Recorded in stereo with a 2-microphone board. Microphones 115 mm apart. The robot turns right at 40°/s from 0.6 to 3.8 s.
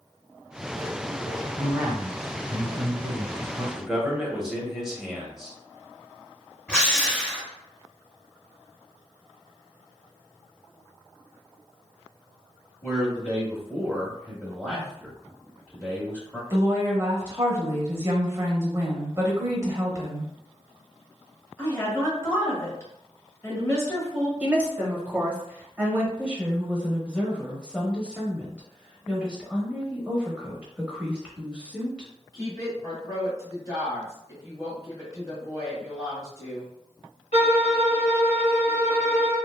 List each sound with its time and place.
1.6 s a man speaking: 170° right, 1.4 m; by 3.6 s 85° right, 1.4 m
3.8 s a man speaking: 5° right (ahead or behind), 0.9 m
6.7 s a drill: 10° left (ahead or behind), 1.7 m
12.8 s a man speaking: 5° left (ahead or behind), 1.0 m
16.5 s a woman speaking: 25° right (ahead or behind), 0.9 m
21.6 s a woman speaking: 20° left (ahead or behind), 1.3 m
24.4 s a woman speaking: 15° right (ahead or behind), 1.0 m
26.2 s a woman speaking: 10° right (ahead or behind), 1.0 m
32.3 s a woman speaking: 25° left (ahead or behind), 1.4 m
37.3 s a violin: 65° left (ahead or behind), 1.6 m